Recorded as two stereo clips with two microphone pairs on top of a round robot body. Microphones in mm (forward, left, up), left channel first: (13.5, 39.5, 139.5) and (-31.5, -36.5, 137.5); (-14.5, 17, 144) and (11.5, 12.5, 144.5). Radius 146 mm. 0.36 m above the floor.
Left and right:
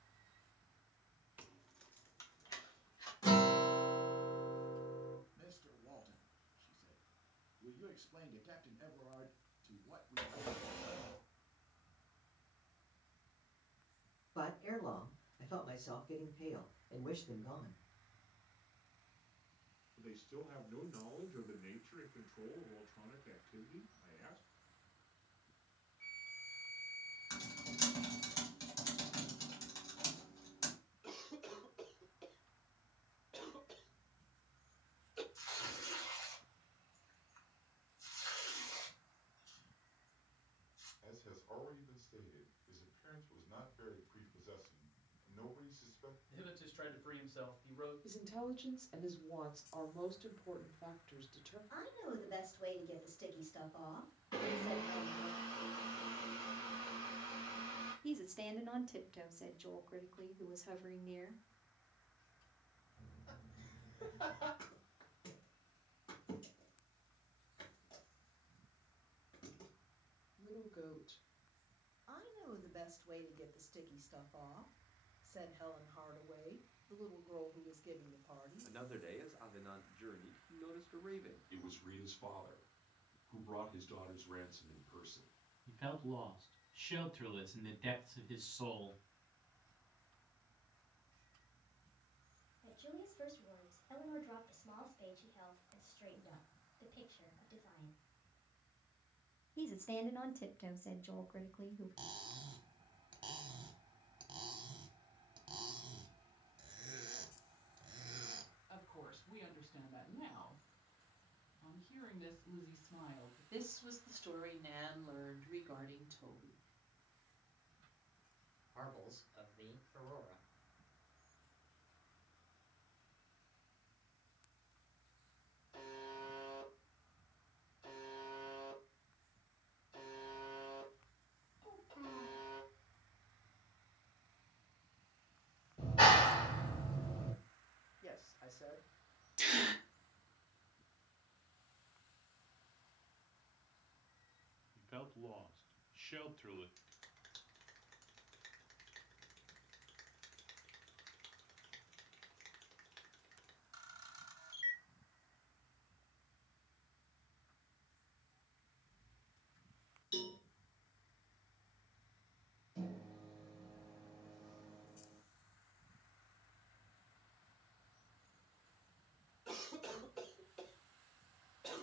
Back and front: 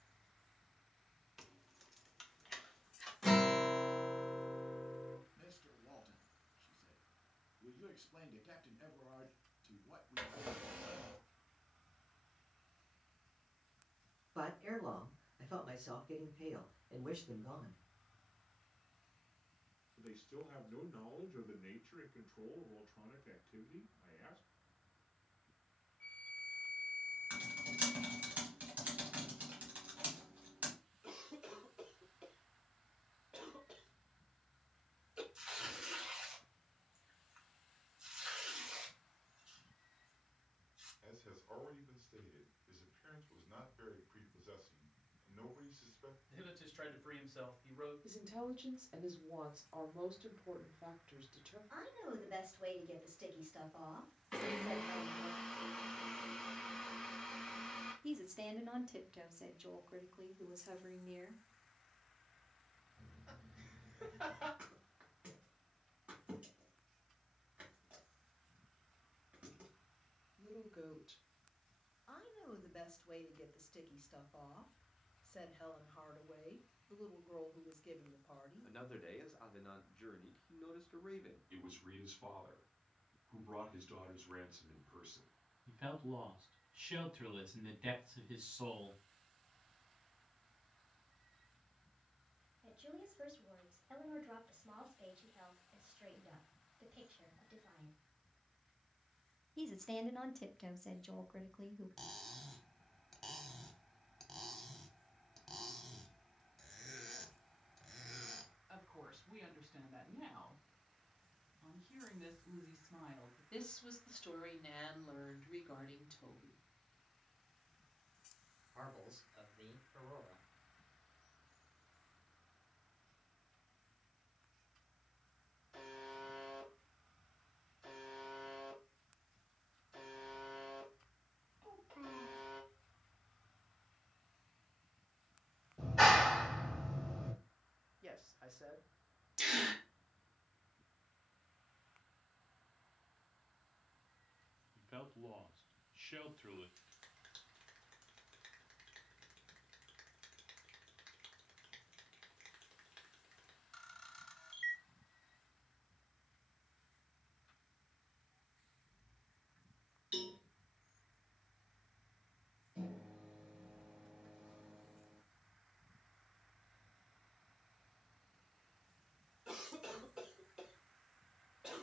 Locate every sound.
1.4 s keys jangling: 80° right, 0.8 m; by 3.1 s 95° left, 1.6 m
3.2 s a guitar: 85° left, 1.6 m
5.4 s a man speaking: 125° right, 1.3 m
10.2 s a drawer: 5° right, 1.0 m
14.3 s a man speaking: 35° left, 1.4 m
20.0 s a man speaking: 145° left, 1.7 m
26.0 s a flute: 140° left, 0.6 m
27.3 s typing on a keyboard: 5° left, 0.8 m
31.0 s a cough: 30° right, 1.0 m
35.4 s tearing paper: 35° left, 1.1 m
41.0 s a man speaking: 20° left, 2 m
46.3 s a man speaking: 75° left, 1.9 m
48.0 s a woman speaking: 20° right, 1.0 m
51.7 s a woman speaking: 20° left, 2.5 m
54.3 s a blender: 100° left, 1.5 m
58.0 s a woman speaking: 45° right, 0.9 m
63.0 s laughter: 50° left, 2 m
64.6 s a thud: 25° left, 1.7 m
70.4 s a woman speaking: 65° left, 1.2 m
72.1 s a woman speaking: 140° right, 0.9 m
78.6 s a man speaking: 175° left, 0.9 m
81.5 s a man speaking: 15° left, 2 m
85.7 s a man speaking: 40° right, 1.9 m
92.6 s a woman speaking: 20° left, 2.5 m
99.6 s a woman speaking: 105° left, 0.9 m
102.0 s cutlery clinking: 110° right, 0.8 m
108.7 s a woman speaking: 60° left, 1.9 m
113.5 s a woman speaking: 165° right, 1.1 m
118.8 s a man speaking: 50° right, 1.7 m
125.7 s a buzzer: 90° left, 2 m
131.6 s a child speaking: 25° left, 2 m
135.8 s a clap: 80° left, 1.7 m
138.0 s a man speaking: 40° left, 0.9 m
139.4 s a gasp: 55° right, 1.0 m
144.8 s a man speaking: 45° right, 0.8 m
146.8 s a finger snap: 35° right, 1.1 m
153.7 s a camera shutter: 130° right, 0.9 m
160.1 s a cowbell: 25° left, 2 m
162.8 s a microwave: 30° right, 1.5 m
169.5 s a cough: 25° right, 1.5 m